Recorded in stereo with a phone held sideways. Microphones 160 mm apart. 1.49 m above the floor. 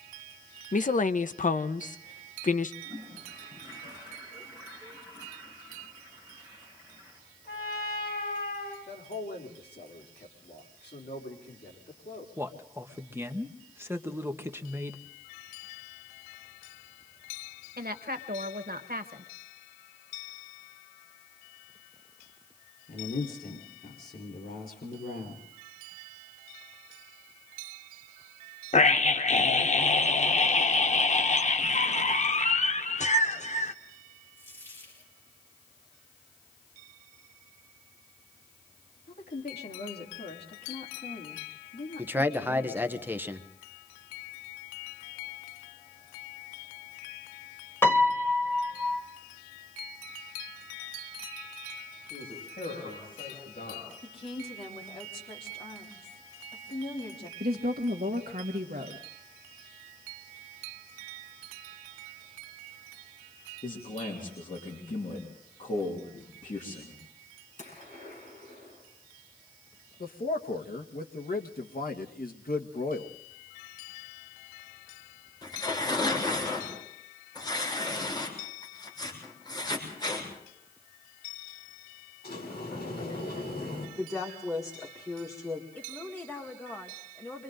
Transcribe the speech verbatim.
Miscellaneous poems finished. That whole end of the cellar is kept locked, so nobody can get at the clothes. What, off again? Said the little kitchen maid. And that trapdoor was not fastened. In an instant, not seen to rise from the ground. How the conviction arose at first, I cannot tell you. He tried to hide his agitation. It was a terrible sight to die. He came to them with outstretched arms. A familiar jet. It is built on the Lower Carmody Road. His glance was like a gimlet, cold and piercing. The forequarter, with the ribs divided, is good broiled. The death list appears to have... If Lune thou regard, and or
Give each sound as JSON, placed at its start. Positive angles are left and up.
{"t": 0.7, "sound": "a woman speaking", "side_deg": 55, "distance_m": 0.7}
{"t": 2.8, "sound": "a toilet flushing", "side_deg": 25, "distance_m": 8.5}
{"t": 7.5, "sound": "a trumpet", "side_deg": 85, "distance_m": 8.0}
{"t": 8.9, "sound": "a man speaking", "side_deg": 85, "distance_m": 3.5}
{"t": 12.4, "sound": "a man speaking", "side_deg": -15, "distance_m": 1.3}
{"t": 17.8, "sound": "a woman speaking", "side_deg": -70, "distance_m": 1.3}
{"t": 22.9, "sound": "a man speaking", "side_deg": 65, "distance_m": 4.0}
{"t": 28.7, "sound": "a scream", "side_deg": 45, "distance_m": 1.0}
{"t": 34.4, "sound": "a dropped coin", "side_deg": 15, "distance_m": 8.5}
{"t": 39.1, "sound": "a woman speaking", "side_deg": 85, "distance_m": 3.0}
{"t": 42.0, "sound": "a man speaking", "side_deg": -10, "distance_m": 1.0}
{"t": 47.8, "sound": "a piano", "side_deg": 15, "distance_m": 2.5}
{"t": 52.1, "sound": "a man speaking", "side_deg": 70, "distance_m": 7.5}
{"t": 54.0, "sound": "a woman speaking", "side_deg": 35, "distance_m": 3.5}
{"t": 57.4, "sound": "a woman speaking", "side_deg": -70, "distance_m": 1.2}
{"t": 63.6, "sound": "a man speaking", "side_deg": 55, "distance_m": 3.0}
{"t": 67.6, "sound": "a gunshot", "side_deg": 50, "distance_m": 7.5}
{"t": 70.0, "sound": "a man speaking", "side_deg": 65, "distance_m": 1.4}
{"t": 75.4, "sound": "tearing paper", "side_deg": 25, "distance_m": 7.0}
{"t": 82.2, "sound": "a sliding door", "side_deg": 80, "distance_m": 5.5}
{"t": 84.0, "sound": "a woman speaking", "side_deg": 20, "distance_m": 4.5}
{"t": 85.8, "sound": "a woman speaking", "side_deg": 10, "distance_m": 1.7}